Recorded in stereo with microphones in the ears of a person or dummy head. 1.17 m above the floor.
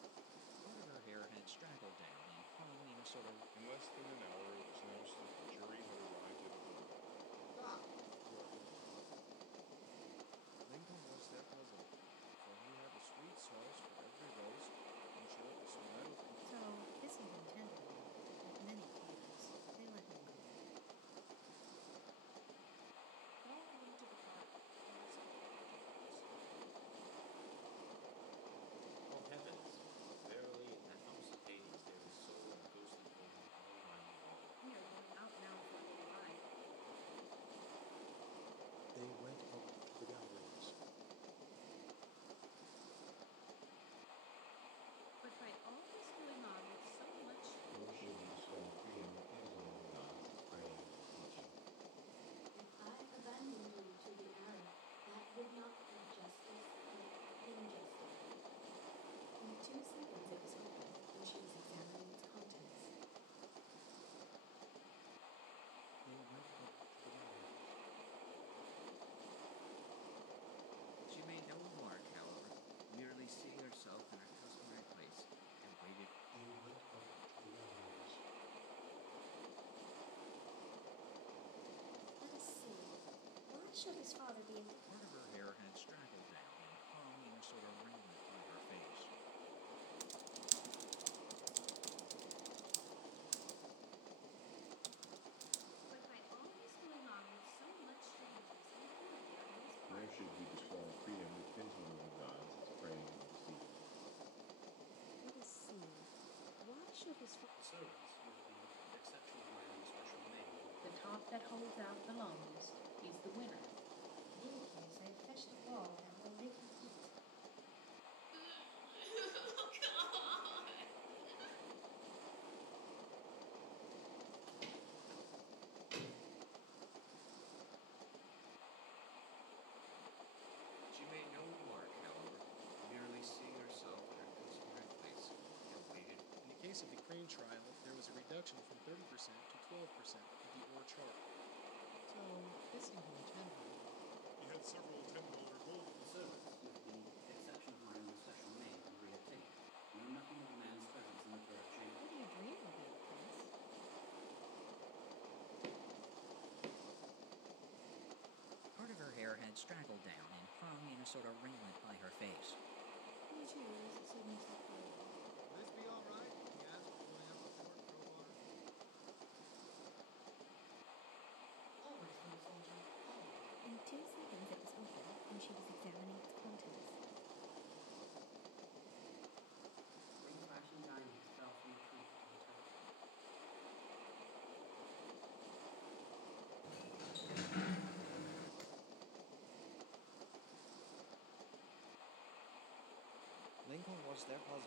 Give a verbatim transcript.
Part of her hair had straggled down and hung in a sort of... In less than an hour, it was announced that the jury had arrived at a verdict. Stop! Lincoln was their president, for he had a sweet sauce for every roast and showed the smile of... So, kissing him tenderly, with many tears, they let him go. Go into the car. Oh, heavens! Verily, in the house of Hades there is soul and ghostly form all around the wall. We are going out now for a little ride. They went up the galleries. But by all this going on with so much... Usually so free and easily God's praying and teaching. If I abandon you to the error, that would not be justice, but injustice. In two seconds it was open, and she was examining its contents. They went up the galleries. She made no remark, however, merely seating herself in her customary place and waited. They went up the galleries. Let's see. Why should his father be in the... Part of her hair had straggled down and hung in a sort of ringlet by her face. Where should we describe freedom with kinswoman of God's as praying and deceit? Let us see. Why should his father... The servants, with the exception of my own special name. The top that holds out the longest is the winner. Vindicates they fetch the ball that will make him eat. Oh, God! She made no remark, however, merely seating herself in her customary place and waited. In the case of the Crane trial, there was a reduction from thirty percent to twelve percent of the ore chart. So, kissing him tenderly. He had several ten dollar gold. The servants, with the exception of my own special maid, Maria Tate, knew nothing of the man's presence in the third chamber. What do you dream about, Prince? Part of her hair had straggled down and hung in a sort of ringlet by her face. You choose, said Missus Boyle. Will this be all right? He asked, pulling up a short crowbar. Always, my soldier, always. In two seconds it was open, and she was examining its contents. Three flashing diamonds fell from the tree to the top. Lincoln was their puzzle.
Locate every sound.
0.6 s a man speaking: 40° right (ahead or behind), 0.8 m
3.5 s a man speaking: 40° right (ahead or behind), 1.3 m
7.6 s a man speaking: 25° left (ahead or behind), 2 m
10.7 s a man speaking: 55° right (ahead or behind), 0.8 m
16.5 s a woman speaking: 50° right (ahead or behind), 1.4 m
23.4 s a woman speaking: 70° right (ahead or behind), 2 m
29.1 s a man speaking: 80° right, 4 m
34.6 s a woman speaking: 65° left (ahead or behind), 2.5 m
39.0 s a man speaking: 20° right (ahead or behind), 0.8 m
45.2 s a woman speaking: 65° left (ahead or behind), 1.4 m
47.7 s a man speaking: 45° right (ahead or behind), 5.5 m
52.5 s a woman speaking: 30° right (ahead or behind), 4.5 m
59.4 s a woman speaking: 20° right (ahead or behind), 3.5 m
66.0 s a man speaking: 85° left, 1.3 m
71.1 s a man speaking: 70° left (ahead or behind), 1.1 m
76.3 s a man speaking: 30° right (ahead or behind), 9 m
82.2 s a woman speaking: 25° right (ahead or behind), 3.5 m
84.9 s a man speaking: 85° left, 0.9 m
90.0 s typing on a keyboard: 45° right (ahead or behind), 0.6 m
95.9 s a woman speaking: 65° left (ahead or behind), 3.5 m
99.9 s a man speaking: 20° left (ahead or behind), 1.9 m
102.6 s a pop: 55° left (ahead or behind), 3 m
105.2 s a woman speaking: 30° left (ahead or behind), 0.6 m
107.6 s a man speaking: 20° right (ahead or behind), 3 m
110.8 s a woman speaking: 10° left (ahead or behind), 3 m
114.3 s a woman speaking: 30° right (ahead or behind), 7 m
118.3 s crying: 50° right (ahead or behind), 4 m
124.5 s a door slam: 70° right (ahead or behind), 4 m
130.9 s a man speaking: 65° right (ahead or behind), 3.5 m
136.4 s a man speaking: 55° right (ahead or behind), 0.9 m
142.1 s a woman speaking: 35° left (ahead or behind), 0.6 m
144.4 s a man speaking: 75° left (ahead or behind), 1.3 m
146.0 s a man speaking: 45° right (ahead or behind), 2.5 m
152.0 s a woman speaking: 35° left (ahead or behind), 0.7 m
155.6 s knocking: 40° right (ahead or behind), 0.7 m
158.8 s a man speaking: 65° right (ahead or behind), 0.7 m
163.3 s a woman speaking: 50° right (ahead or behind), 1.6 m
165.5 s a man speaking: 65° left (ahead or behind), 1.2 m
171.8 s a man speaking: centre (ahead or behind), 8.5 m
173.7 s a woman speaking: 45° left (ahead or behind), 0.8 m
180.2 s a man speaking: 60° right (ahead or behind), 4.5 m
186.6 s a sliding door: 45° left (ahead or behind), 0.8 m
188.6 s a clap: centre (ahead or behind), 8 m
193.6 s a man speaking: 30° right (ahead or behind), 0.6 m